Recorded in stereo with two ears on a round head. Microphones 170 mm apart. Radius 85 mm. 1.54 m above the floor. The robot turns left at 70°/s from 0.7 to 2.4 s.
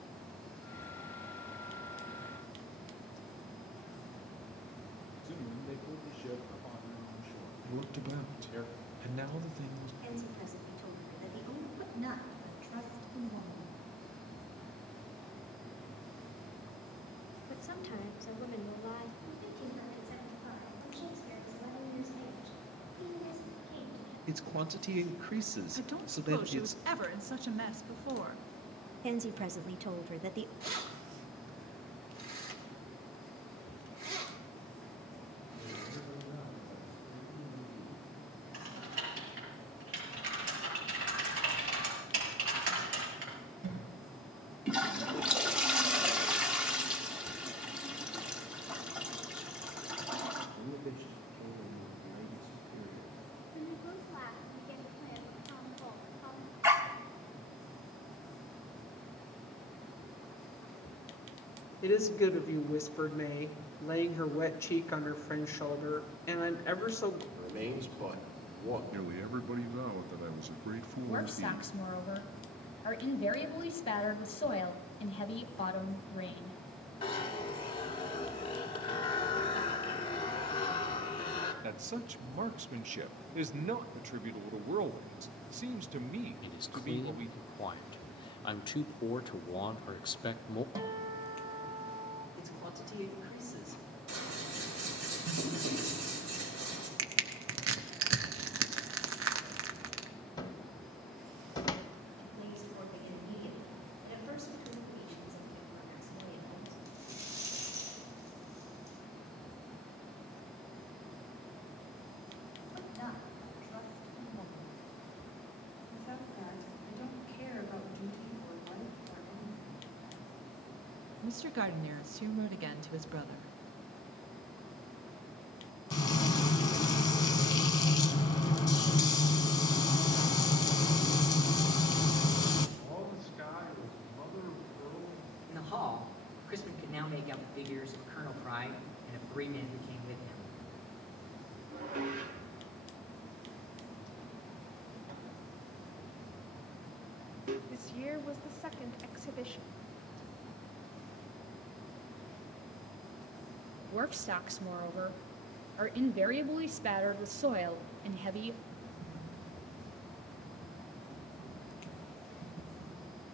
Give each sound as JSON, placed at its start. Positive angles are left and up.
{"t": 5.2, "sound": "a man speaking", "side_deg": 0, "distance_m": 1.1}
{"t": 7.6, "sound": "a man speaking", "side_deg": -40, "distance_m": 1.0}
{"t": 10.0, "sound": "a woman speaking", "side_deg": -45, "distance_m": 4.5}
{"t": 11.8, "sound": "a woman speaking", "side_deg": -50, "distance_m": 2.5}
{"t": 17.5, "sound": "a woman speaking", "side_deg": 35, "distance_m": 1.0}
{"t": 19.2, "sound": "a woman speaking", "side_deg": -60, "distance_m": 9.0}
{"t": 24.3, "sound": "a man speaking", "side_deg": -50, "distance_m": 0.7}
{"t": 25.7, "sound": "a woman speaking", "side_deg": -65, "distance_m": 1.0}
{"t": 29.0, "sound": "a woman speaking", "side_deg": -35, "distance_m": 0.6}
{"t": 30.6, "sound": "keys jangling", "side_deg": -50, "distance_m": 2.5}
{"t": 35.6, "sound": "a man speaking", "side_deg": 5, "distance_m": 6.5}
{"t": 38.5, "sound": "typing on a keyboard", "side_deg": -75, "distance_m": 6.5}
{"t": 44.7, "sound": "a toilet flushing", "side_deg": -5, "distance_m": 1.4}
{"t": 50.6, "sound": "a man speaking", "side_deg": -40, "distance_m": 1.8}
{"t": 53.5, "sound": "a woman speaking", "side_deg": 15, "distance_m": 1.3}
{"t": 56.6, "sound": "a dog barking", "side_deg": -15, "distance_m": 1.2}
{"t": 61.8, "sound": "a woman speaking", "side_deg": 15, "distance_m": 1.1}
{"t": 67.3, "sound": "a man speaking", "side_deg": -55, "distance_m": 3.0}
{"t": 68.9, "sound": "a man speaking", "side_deg": -60, "distance_m": 0.9}
{"t": 71.1, "sound": "a woman speaking", "side_deg": 30, "distance_m": 1.5}
{"t": 77.0, "sound": "a zipper", "side_deg": 25, "distance_m": 1.2}
{"t": 81.6, "sound": "a man speaking", "side_deg": -40, "distance_m": 0.6}
{"t": 86.4, "sound": "a man speaking", "side_deg": 25, "distance_m": 0.6}
{"t": 90.8, "sound": "a guitar", "side_deg": -20, "distance_m": 1.2}
{"t": 92.4, "sound": "a man speaking", "side_deg": -20, "distance_m": 4.5}
{"t": 94.1, "sound": "scissors", "side_deg": -80, "distance_m": 6.5}
{"t": 97.0, "sound": "crushing", "side_deg": -75, "distance_m": 1.0}
{"t": 100.4, "sound": "a cupboard door", "side_deg": 20, "distance_m": 0.7}
{"t": 102.2, "sound": "a woman speaking", "side_deg": -35, "distance_m": 8.0}
{"t": 106.8, "sound": "a rattle", "side_deg": -15, "distance_m": 6.0}
{"t": 112.7, "sound": "a woman speaking", "side_deg": 5, "distance_m": 7.5}
{"t": 115.9, "sound": "a woman speaking", "side_deg": 10, "distance_m": 4.5}
{"t": 121.2, "sound": "a woman speaking", "side_deg": -70, "distance_m": 0.8}
{"t": 125.9, "sound": "frying", "side_deg": 20, "distance_m": 0.8}
{"t": 132.8, "sound": "a man speaking", "side_deg": 0, "distance_m": 3.0}
{"t": 135.5, "sound": "a man speaking", "side_deg": -10, "distance_m": 4.0}
{"t": 141.7, "sound": "dishes clattering", "side_deg": -40, "distance_m": 0.8}
{"t": 147.7, "sound": "a woman speaking", "side_deg": -5, "distance_m": 0.9}
{"t": 153.9, "sound": "a woman speaking", "side_deg": -40, "distance_m": 0.6}
{"t": 158.7, "sound": "typing on a keyboard", "side_deg": -80, "distance_m": 8.0}